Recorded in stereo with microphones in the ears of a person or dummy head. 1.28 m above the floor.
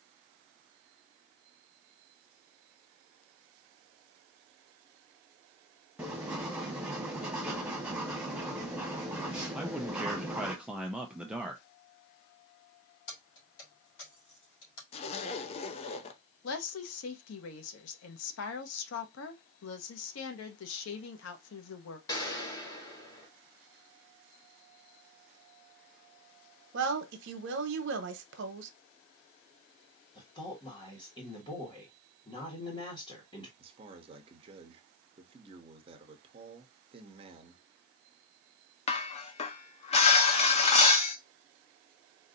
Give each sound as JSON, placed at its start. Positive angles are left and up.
{"t": 6.0, "sound": "writing", "side_deg": -5, "distance_m": 0.9}
{"t": 9.6, "sound": "a man speaking", "side_deg": -5, "distance_m": 0.5}
{"t": 13.1, "sound": "keys jangling", "side_deg": 80, "distance_m": 2.5}
{"t": 14.9, "sound": "a zipper", "side_deg": 30, "distance_m": 0.5}
{"t": 16.4, "sound": "a woman speaking", "side_deg": 75, "distance_m": 0.8}
{"t": 22.1, "sound": "a gunshot", "side_deg": 20, "distance_m": 1.6}
{"t": 26.7, "sound": "a woman speaking", "side_deg": -70, "distance_m": 1.0}
{"t": 30.1, "sound": "a woman speaking", "side_deg": 25, "distance_m": 1.4}
{"t": 33.6, "sound": "a man speaking", "side_deg": -30, "distance_m": 0.9}
{"t": 38.9, "sound": "dishes clattering", "side_deg": 35, "distance_m": 0.6}